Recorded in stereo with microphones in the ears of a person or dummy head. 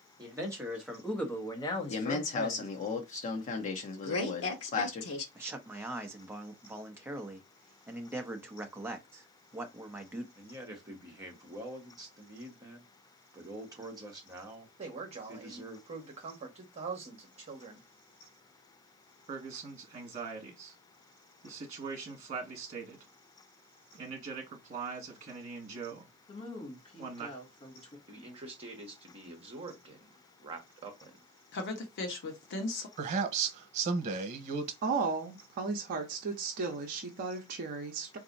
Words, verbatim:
The adventurers from Oogaboo were now his The immense house and the old stone foundations was of wood, plastered. I shut my eyes involuntarily and endeavored to recollect what were my duties. And yet, if they behaved well against the need then, but ill towards us now, they were jolly they deserve... and proved a comfort to thousands of children. Ferguson's anxieties. The situation flatly stated. Energetic replies of Kennedy and Joe. The moon peeped out from between. To be interested is to be absorbed in, wrapped up in. Cover the fish with thin salt. Perhaps someday you'll. T- All Polly's heart stood still as she thought of Jerry. St-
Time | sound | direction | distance
0.2 | a man speaking | 20° right (ahead or behind) | 1.1 m
1.9 | a man speaking | 40° left (ahead or behind) | 0.7 m
4.0 | a woman speaking | 75° left (ahead or behind) | 0.9 m
5.3 | a man speaking | 10° right (ahead or behind) | 0.6 m
10.3 | a man speaking | 20° right (ahead or behind) | 1.0 m
14.8 | a man speaking | 40° right (ahead or behind) | 1.0 m
19.3 | a man speaking | 40° right (ahead or behind) | 1.3 m
26.3 | a woman speaking | 30° left (ahead or behind) | 2.5 m
28.1 | a man speaking | 35° right (ahead or behind) | 0.9 m
31.5 | a woman speaking | 65° left (ahead or behind) | 1.0 m
33.0 | a man speaking | 45° right (ahead or behind) | 0.9 m
34.8 | a woman speaking | 55° right (ahead or behind) | 0.6 m